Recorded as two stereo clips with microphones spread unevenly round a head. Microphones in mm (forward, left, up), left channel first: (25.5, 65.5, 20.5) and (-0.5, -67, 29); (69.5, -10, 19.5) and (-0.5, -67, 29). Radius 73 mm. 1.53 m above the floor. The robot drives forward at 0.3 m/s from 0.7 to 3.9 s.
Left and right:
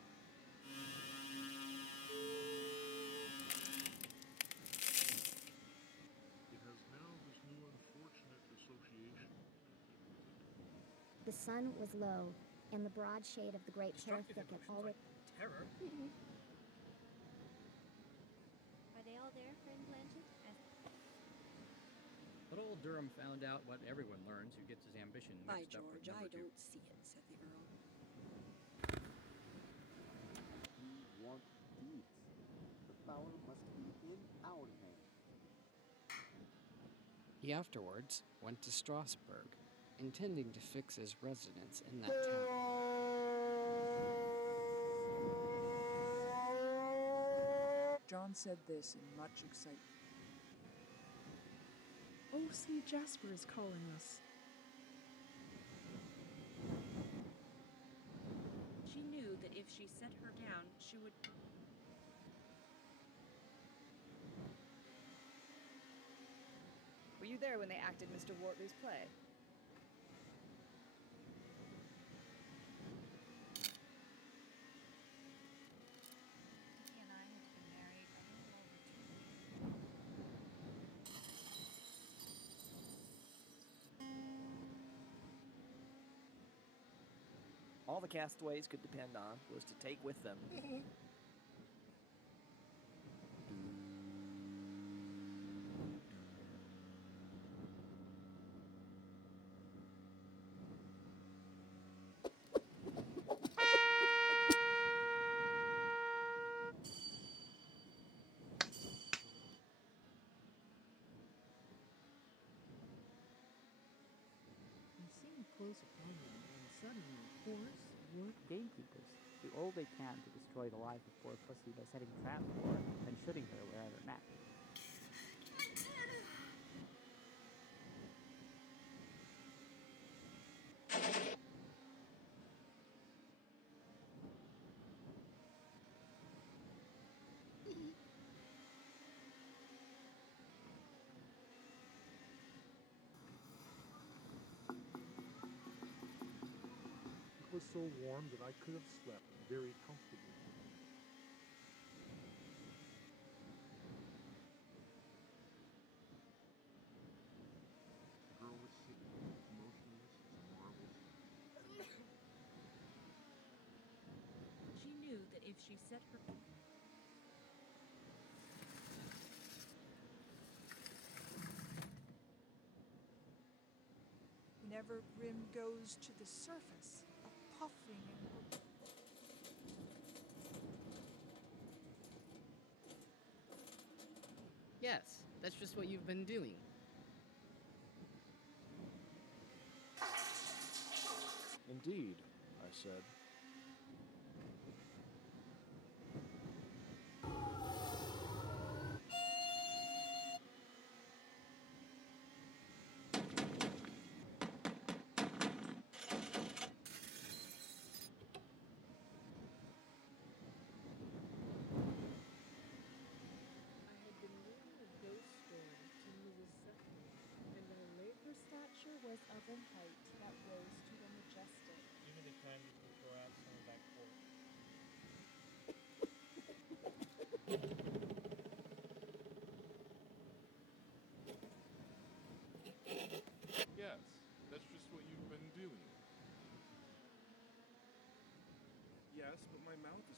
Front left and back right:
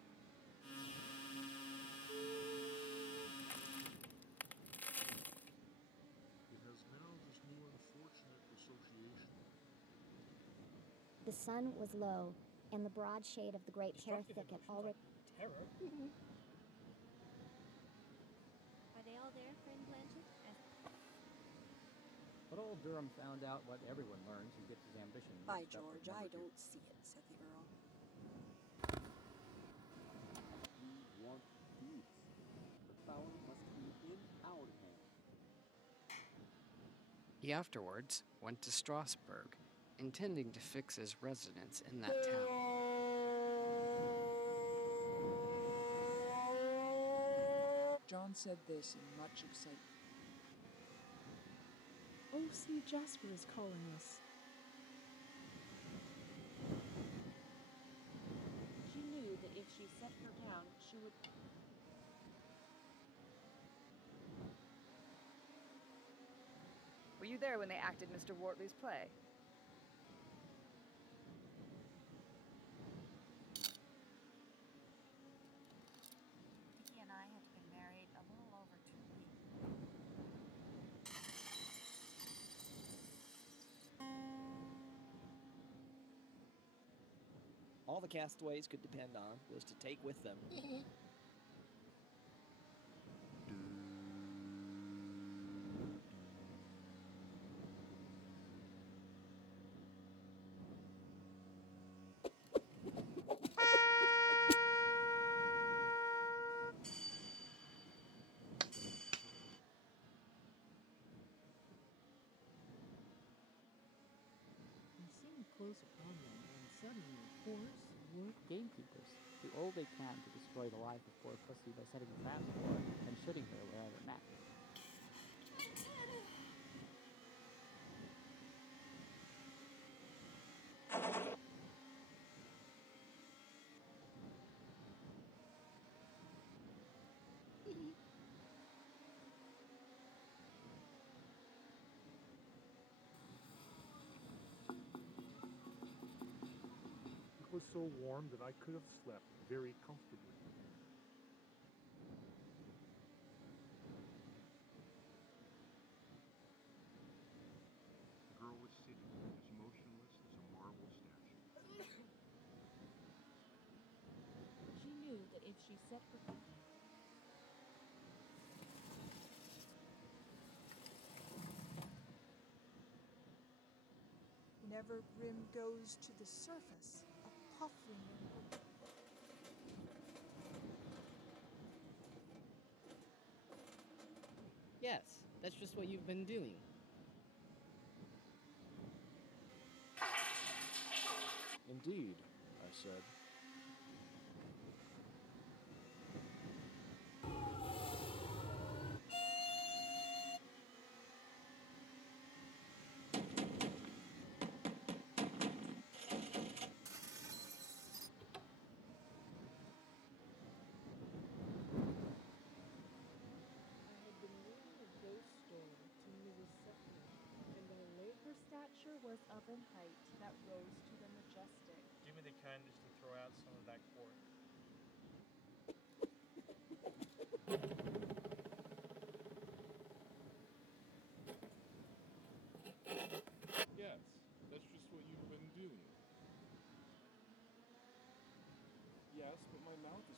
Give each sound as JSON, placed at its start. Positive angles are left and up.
{"t": 2.1, "sound": "a flute", "azimuth_deg": -135}
{"t": 3.4, "sound": "a crack", "azimuth_deg": 115}
{"t": 6.5, "sound": "a man speaking", "azimuth_deg": 0}
{"t": 11.3, "sound": "a woman speaking", "azimuth_deg": -125}
{"t": 13.9, "sound": "a man speaking", "azimuth_deg": 80}
{"t": 15.8, "sound": "laughter", "azimuth_deg": -20}
{"t": 18.9, "sound": "a woman speaking", "azimuth_deg": -145}
{"t": 20.7, "sound": "a drawer", "azimuth_deg": -80}
{"t": 22.5, "sound": "a man speaking", "azimuth_deg": 100}
{"t": 25.5, "sound": "a woman speaking", "azimuth_deg": -90}
{"t": 28.8, "sound": "a door slam", "azimuth_deg": -105}
{"t": 30.8, "sound": "a man speaking", "azimuth_deg": 20}
{"t": 36.1, "sound": "a clap", "azimuth_deg": 60}
{"t": 37.4, "sound": "a man speaking", "azimuth_deg": -55}
{"t": 42.1, "sound": "a shout", "azimuth_deg": 15}
{"t": 48.1, "sound": "a woman speaking", "azimuth_deg": 10}
{"t": 52.3, "sound": "a woman speaking", "azimuth_deg": 50}
{"t": 58.9, "sound": "a woman speaking", "azimuth_deg": 100}
{"t": 61.2, "sound": "a snare drum", "azimuth_deg": 95}
{"t": 67.2, "sound": "a woman speaking", "azimuth_deg": -70}
{"t": 73.5, "sound": "a camera shutter", "azimuth_deg": -120}
{"t": 76.8, "sound": "a woman speaking", "azimuth_deg": -75}
{"t": 81.0, "sound": "dishes clattering", "azimuth_deg": -45}
{"t": 84.0, "sound": "a guitar", "azimuth_deg": -75}
{"t": 87.9, "sound": "a man speaking", "azimuth_deg": 180}
{"t": 90.5, "sound": "laughter", "azimuth_deg": 5}
{"t": 93.5, "sound": "singing", "azimuth_deg": -45}
{"t": 96.1, "sound": "singing", "azimuth_deg": 85}
{"t": 102.2, "sound": "a whoosh", "azimuth_deg": 20}
{"t": 103.6, "sound": "a trumpet", "azimuth_deg": -15}
{"t": 106.8, "sound": "a bell", "azimuth_deg": -45}
{"t": 108.6, "sound": "a clap", "azimuth_deg": 175}
{"t": 115.0, "sound": "a woman speaking", "azimuth_deg": 45}
{"t": 118.4, "sound": "a man speaking", "azimuth_deg": 10}
{"t": 124.8, "sound": "a sneeze", "azimuth_deg": 90}
{"t": 130.9, "sound": "a gunshot", "azimuth_deg": 110}
{"t": 137.7, "sound": "laughter", "azimuth_deg": 85}
{"t": 143.1, "sound": "knocking", "azimuth_deg": 15}
{"t": 147.4, "sound": "a man speaking", "azimuth_deg": -30}
{"t": 158.3, "sound": "a man speaking", "azimuth_deg": -40}
{"t": 161.6, "sound": "a sneeze", "azimuth_deg": 30}
{"t": 164.8, "sound": "a woman speaking", "azimuth_deg": 95}
{"t": 166.3, "sound": "a cupboard door", "azimuth_deg": -65}
{"t": 168.2, "sound": "a sliding door", "azimuth_deg": 75}
{"t": 174.6, "sound": "a woman speaking", "azimuth_deg": -10}
{"t": 178.5, "sound": "keys jangling", "azimuth_deg": 135}
{"t": 184.8, "sound": "a man speaking", "azimuth_deg": 65}
{"t": 190.0, "sound": "dripping", "azimuth_deg": -40}
{"t": 191.7, "sound": "a man speaking", "azimuth_deg": 35}
{"t": 197.2, "sound": "a siren", "azimuth_deg": 20}
{"t": 199.1, "sound": "a violin", "azimuth_deg": 25}
{"t": 203.1, "sound": "a gunshot", "azimuth_deg": 175}
{"t": 206.8, "sound": "dishes clattering", "azimuth_deg": -90}
{"t": 208.2, "sound": "a cupboard door", "azimuth_deg": -65}
{"t": 213.9, "sound": "a woman speaking", "azimuth_deg": 70}
{"t": 218.2, "sound": "a woman speaking", "azimuth_deg": 135}
{"t": 222.0, "sound": "a man speaking", "azimuth_deg": -55}
{"t": 225.7, "sound": "a whoosh", "azimuth_deg": 35}
{"t": 227.5, "sound": "cutlery clinking", "azimuth_deg": -85}
{"t": 233.8, "sound": "a man speaking", "azimuth_deg": 170}
{"t": 239.1, "sound": "a man speaking", "azimuth_deg": 75}